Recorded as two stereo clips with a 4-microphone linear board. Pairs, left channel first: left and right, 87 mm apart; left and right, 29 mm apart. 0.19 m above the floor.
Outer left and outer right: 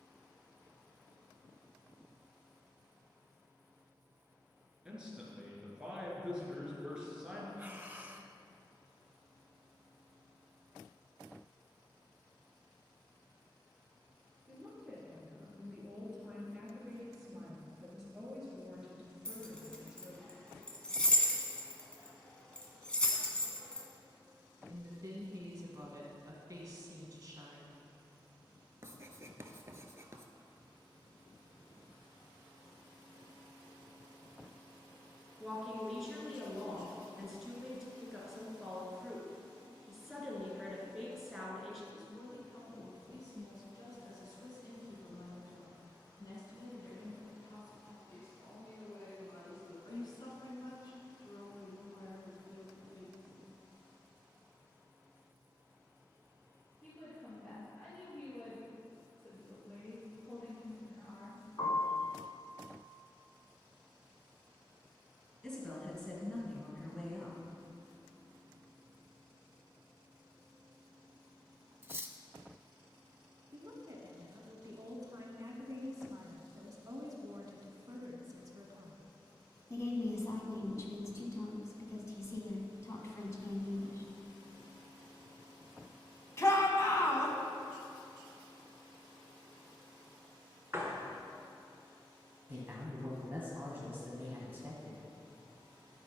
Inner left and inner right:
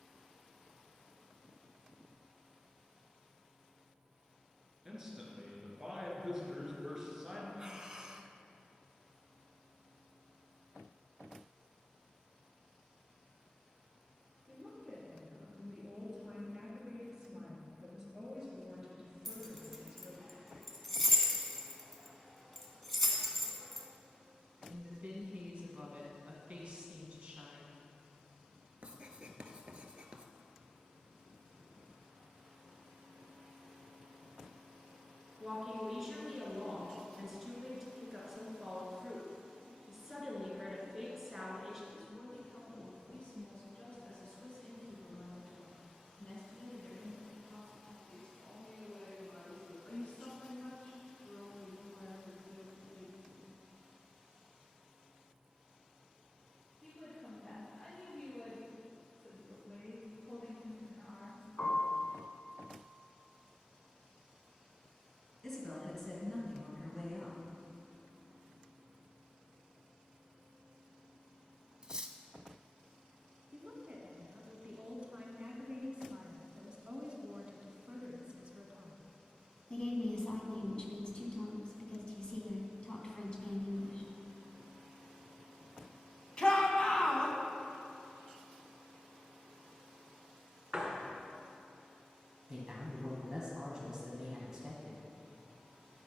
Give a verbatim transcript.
Instantly, the five visitors burst silent. They looked at Edgar with the old-time aggravated smile that was always warranted to further his relief. In the thin haze above it, a face seemed to shine. Walking leisurely along and stooping to pick up some fallen fruit, he suddenly heard a faint sound and she was really helping with police nests just as a Swiss Indian woman nested in their infant hospital. It's only a way of life. Are you suffering much? We're only aware of the He would come back. I knew he would, said the old lady, holding him in her arms. Isabel had said nothing on her way up. He looked at Edna with the old-time aggravated smile that was always warranted to furtherance his reply. They gave me a sign name which means two tongues because, do you see, I talked French and English. Come on! The act was less arduous than they had expected.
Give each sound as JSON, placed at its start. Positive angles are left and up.
{"t": 4.8, "sound": "a man speaking", "side_deg": -10, "distance_m": 2.5}
{"t": 7.6, "sound": "breathing", "side_deg": -20, "distance_m": 0.6}
{"t": 14.5, "sound": "a woman speaking", "side_deg": -5, "distance_m": 3.0}
{"t": 19.2, "sound": "keys jangling", "side_deg": 10, "distance_m": 1.3}
{"t": 24.7, "sound": "a woman speaking", "side_deg": -45, "distance_m": 1.7}
{"t": 28.8, "sound": "writing", "side_deg": -35, "distance_m": 0.8}
{"t": 35.4, "sound": "a woman speaking", "side_deg": -5, "distance_m": 2.5}
{"t": 41.9, "sound": "a woman speaking", "side_deg": 45, "distance_m": 2.5}
{"t": 48.1, "sound": "a man speaking", "side_deg": 30, "distance_m": 2.0}
{"t": 49.9, "sound": "a woman speaking", "side_deg": 50, "distance_m": 2.0}
{"t": 56.8, "sound": "a woman speaking", "side_deg": 45, "distance_m": 3.0}
{"t": 61.6, "sound": "a piano", "side_deg": 45, "distance_m": 1.9}
{"t": 65.4, "sound": "a woman speaking", "side_deg": 10, "distance_m": 2.5}
{"t": 71.8, "sound": "cutlery clinking", "side_deg": -25, "distance_m": 0.6}
{"t": 73.5, "sound": "a woman speaking", "side_deg": -45, "distance_m": 1.3}
{"t": 79.7, "sound": "a woman speaking", "side_deg": 35, "distance_m": 1.4}
{"t": 86.4, "sound": "a shout", "side_deg": 35, "distance_m": 1.2}
{"t": 90.7, "sound": "a door slam", "side_deg": -30, "distance_m": 1.8}
{"t": 92.5, "sound": "a man speaking", "side_deg": -25, "distance_m": 1.6}